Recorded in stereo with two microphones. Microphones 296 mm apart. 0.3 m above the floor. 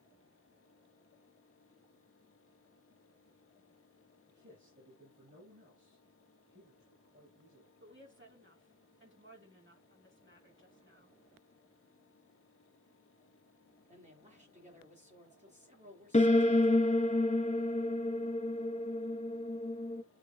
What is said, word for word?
Kiss that was good for no one else. Peter took it quite easily. But we have said enough, and more than enough on this matter just now. Then they lashed together with swords till several were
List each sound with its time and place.
4.3 s a man speaking: 40° right (ahead or behind), 7.5 m
7.8 s a woman speaking: 40° right (ahead or behind), 3 m
13.9 s a man speaking: 25° right (ahead or behind), 5 m
16.1 s a piano: 25° left (ahead or behind), 0.6 m